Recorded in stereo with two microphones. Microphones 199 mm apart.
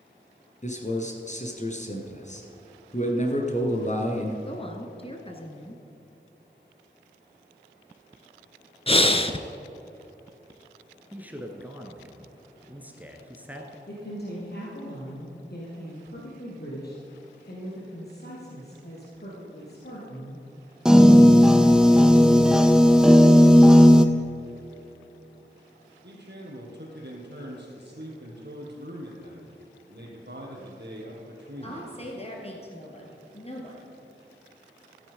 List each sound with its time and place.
0.6 s a man speaking: 40° left (ahead or behind), 1.6 m
4.5 s a woman speaking: 30° left (ahead or behind), 1.3 m
8.9 s breathing: 30° left (ahead or behind), 0.6 m
11.1 s a man speaking: 10° right (ahead or behind), 1.3 m
13.9 s a woman speaking: 55° left (ahead or behind), 3 m
20.9 s a piano: 5° right (ahead or behind), 0.6 m
26.0 s a man speaking: 60° right (ahead or behind), 3 m
31.6 s a woman speaking: 30° left (ahead or behind), 2.5 m